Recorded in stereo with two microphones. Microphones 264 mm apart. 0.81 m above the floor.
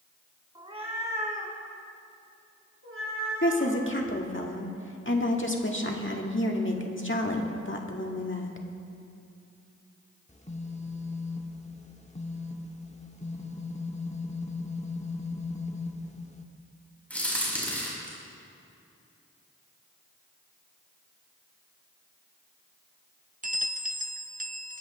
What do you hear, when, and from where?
0.6 s a cat meowing: 15° right (ahead or behind), 2 m; by 3.8 s 60° right (ahead or behind), 3.5 m
3.4 s a woman speaking: 45° left (ahead or behind), 1.7 m
10.3 s a phone buzzing: 25° left (ahead or behind), 1.0 m
17.1 s a crack: 5° left (ahead or behind), 5.5 m
23.4 s a bell: 30° right (ahead or behind), 0.5 m